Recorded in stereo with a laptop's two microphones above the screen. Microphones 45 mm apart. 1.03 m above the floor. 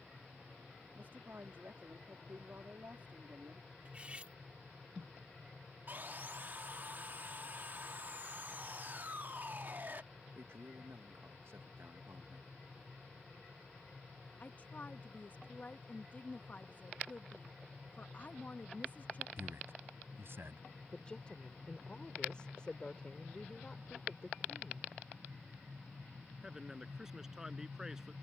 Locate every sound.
0.9 s a woman speaking: 50° right (ahead or behind)
3.9 s cutlery clinking: 30° right (ahead or behind)
5.9 s sawing: 40° right (ahead or behind)
10.3 s a man speaking: 60° right (ahead or behind)
14.4 s a woman speaking: 35° left (ahead or behind)
19.4 s a man speaking: 55° right (ahead or behind)
20.9 s a woman speaking: 20° left (ahead or behind)
26.4 s a man speaking: 10° right (ahead or behind)